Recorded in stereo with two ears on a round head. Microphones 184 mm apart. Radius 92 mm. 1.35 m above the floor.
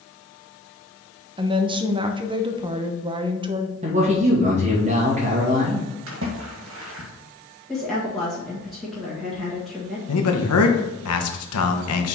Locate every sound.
1.4 s a woman speaking: 25° right (ahead or behind), 0.8 m
3.8 s a man speaking: 35° right (ahead or behind), 2 m
6.1 s a splash: 70° right (ahead or behind), 1.6 m
7.7 s a woman speaking: centre (ahead or behind), 1.7 m
10.1 s a man speaking: 85° left, 1.2 m